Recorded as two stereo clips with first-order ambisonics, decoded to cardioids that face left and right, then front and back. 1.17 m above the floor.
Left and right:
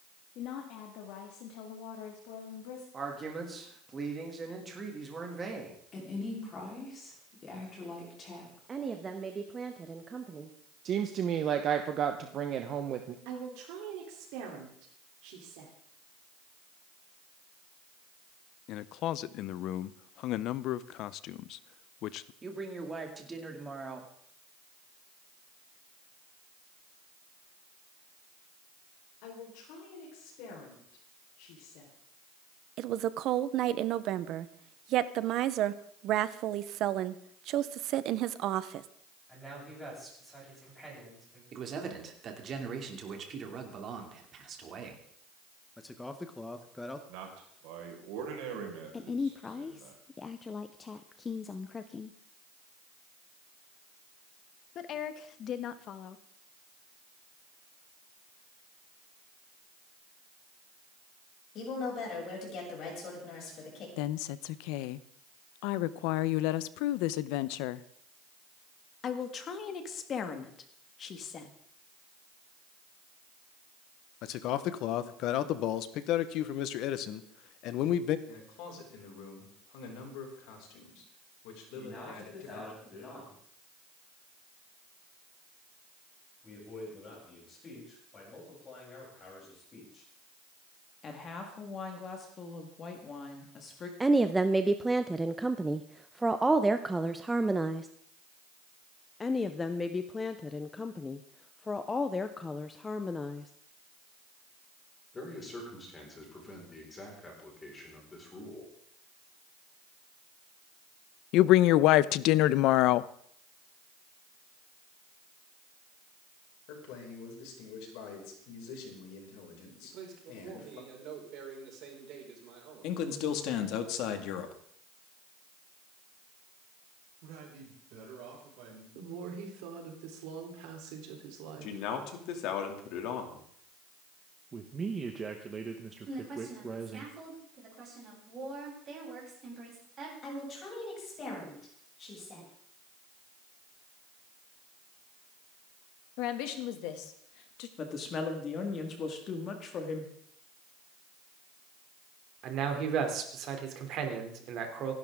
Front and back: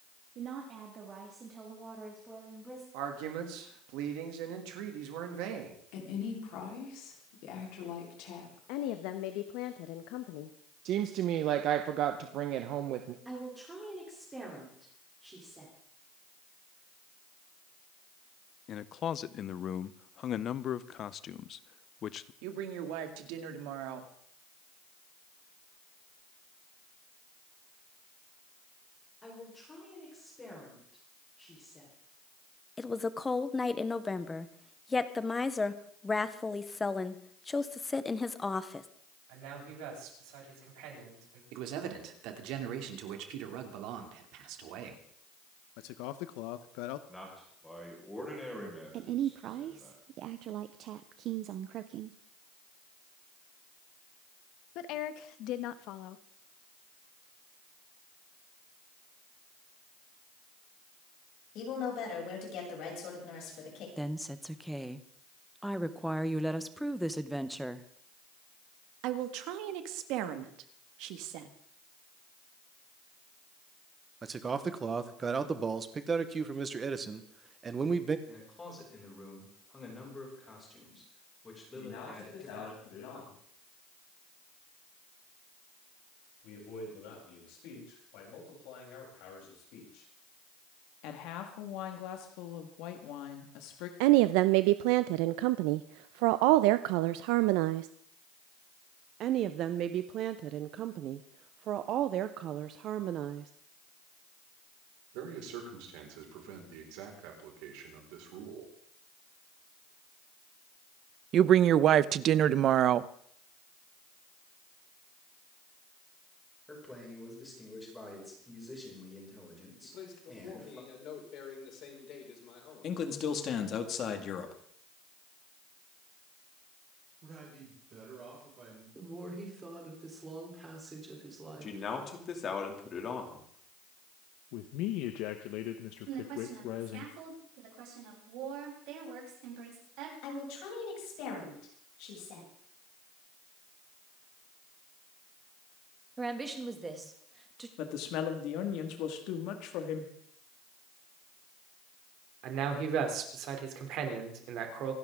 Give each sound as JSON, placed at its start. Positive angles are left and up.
{"t": 0.3, "sound": "a woman speaking", "azimuth_deg": 130, "distance_m": 1.9}
{"t": 2.9, "sound": "a man speaking", "azimuth_deg": -165, "distance_m": 2.5}
{"t": 5.9, "sound": "a woman speaking", "azimuth_deg": 25, "distance_m": 4.0}
{"t": 8.7, "sound": "a woman speaking", "azimuth_deg": -20, "distance_m": 1.0}
{"t": 10.8, "sound": "a woman speaking", "azimuth_deg": -145, "distance_m": 1.0}
{"t": 13.2, "sound": "a woman speaking", "azimuth_deg": -100, "distance_m": 3.5}
{"t": 18.7, "sound": "a man speaking", "azimuth_deg": 55, "distance_m": 0.6}
{"t": 22.4, "sound": "a woman speaking", "azimuth_deg": -165, "distance_m": 2.5}
{"t": 29.2, "sound": "a woman speaking", "azimuth_deg": 75, "distance_m": 4.5}
{"t": 32.8, "sound": "a woman speaking", "azimuth_deg": -75, "distance_m": 0.8}
{"t": 39.3, "sound": "a man speaking", "azimuth_deg": -175, "distance_m": 9.0}
{"t": 41.5, "sound": "a man speaking", "azimuth_deg": -150, "distance_m": 2.5}
{"t": 45.8, "sound": "a man speaking", "azimuth_deg": 10, "distance_m": 0.9}
{"t": 47.1, "sound": "a man speaking", "azimuth_deg": -85, "distance_m": 5.0}
{"t": 48.9, "sound": "a woman speaking", "azimuth_deg": 155, "distance_m": 0.7}
{"t": 54.8, "sound": "a woman speaking", "azimuth_deg": 35, "distance_m": 1.1}
{"t": 61.5, "sound": "a woman speaking", "azimuth_deg": 40, "distance_m": 7.0}
{"t": 64.0, "sound": "a woman speaking", "azimuth_deg": 90, "distance_m": 0.7}
{"t": 69.0, "sound": "a woman speaking", "azimuth_deg": 150, "distance_m": 1.6}
{"t": 74.2, "sound": "a man speaking", "azimuth_deg": 115, "distance_m": 1.1}
{"t": 78.3, "sound": "a man speaking", "azimuth_deg": 75, "distance_m": 6.0}
{"t": 81.7, "sound": "a man speaking", "azimuth_deg": 25, "distance_m": 7.0}
{"t": 86.4, "sound": "a man speaking", "azimuth_deg": 25, "distance_m": 8.0}
{"t": 91.0, "sound": "a woman speaking", "azimuth_deg": 25, "distance_m": 1.7}
{"t": 94.0, "sound": "a woman speaking", "azimuth_deg": -175, "distance_m": 0.5}
{"t": 99.2, "sound": "a woman speaking", "azimuth_deg": 160, "distance_m": 0.7}
{"t": 105.1, "sound": "a man speaking", "azimuth_deg": 165, "distance_m": 5.0}
{"t": 111.3, "sound": "a woman speaking", "azimuth_deg": 125, "distance_m": 0.5}
{"t": 116.7, "sound": "a man speaking", "azimuth_deg": 80, "distance_m": 5.5}
{"t": 119.8, "sound": "a man speaking", "azimuth_deg": -45, "distance_m": 5.0}
{"t": 122.8, "sound": "a man speaking", "azimuth_deg": 55, "distance_m": 1.9}
{"t": 127.2, "sound": "a man speaking", "azimuth_deg": -125, "distance_m": 5.5}
{"t": 128.9, "sound": "a woman speaking", "azimuth_deg": -105, "distance_m": 3.5}
{"t": 131.6, "sound": "a man speaking", "azimuth_deg": 60, "distance_m": 2.5}
{"t": 134.5, "sound": "a man speaking", "azimuth_deg": -20, "distance_m": 1.1}
{"t": 136.1, "sound": "a woman speaking", "azimuth_deg": -155, "distance_m": 8.5}
{"t": 140.2, "sound": "a woman speaking", "azimuth_deg": 25, "distance_m": 7.5}
{"t": 146.2, "sound": "a woman speaking", "azimuth_deg": 105, "distance_m": 2.0}
{"t": 147.8, "sound": "a woman speaking", "azimuth_deg": 30, "distance_m": 1.9}
{"t": 152.4, "sound": "a man speaking", "azimuth_deg": -135, "distance_m": 3.0}